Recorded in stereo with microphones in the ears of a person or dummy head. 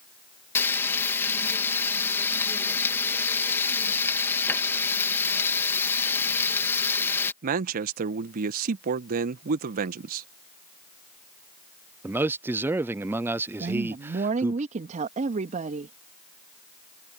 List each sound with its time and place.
0.6 s frying: 15° left (ahead or behind)
7.4 s a man speaking: 40° right (ahead or behind)
12.0 s a man speaking: 15° right (ahead or behind)
13.6 s a woman speaking: 40° right (ahead or behind)